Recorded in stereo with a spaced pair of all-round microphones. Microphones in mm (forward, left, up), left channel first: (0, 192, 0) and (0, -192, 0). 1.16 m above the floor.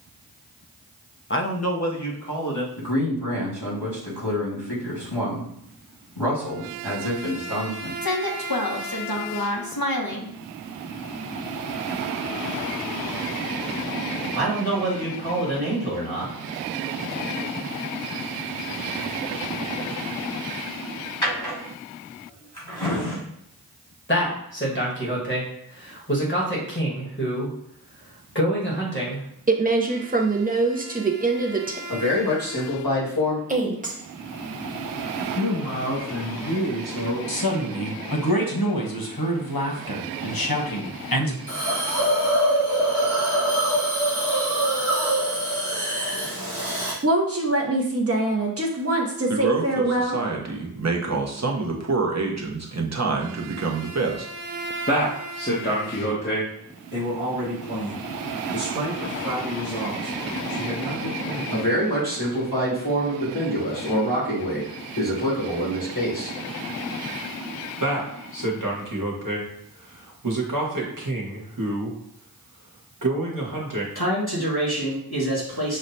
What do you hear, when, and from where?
1.3 s a man speaking: 30° left (ahead or behind), 0.6 m; by 2.7 s 55° left (ahead or behind), 1.2 m
2.8 s a man speaking: 80° left, 1.8 m
8.0 s a woman speaking: 65° left (ahead or behind), 0.8 m
14.4 s a man speaking: 85° right, 1.1 m
21.2 s a drawer: 85° left, 1.9 m
24.1 s a man speaking: 30° left (ahead or behind), 1.3 m
29.5 s a woman speaking: 25° right (ahead or behind), 0.5 m
31.9 s a man speaking: 65° left (ahead or behind), 1.6 m
33.5 s a woman speaking: 20° right (ahead or behind), 0.9 m
35.4 s a man speaking: 40° left (ahead or behind), 2 m
37.3 s a man speaking: 65° left (ahead or behind), 0.9 m
41.5 s a hiss: 75° left (ahead or behind), 1.5 m
47.0 s a woman speaking: 40° right (ahead or behind), 0.6 m
49.3 s a man speaking: 45° right (ahead or behind), 0.7 m
54.9 s a man speaking: 25° left (ahead or behind), 0.9 m
56.9 s a man speaking: 50° left (ahead or behind), 1.9 m
61.5 s a man speaking: 55° left (ahead or behind), 2.5 m
67.8 s a man speaking: 55° right (ahead or behind), 1.1 m
74.0 s a man speaking: 70° left (ahead or behind), 1.8 m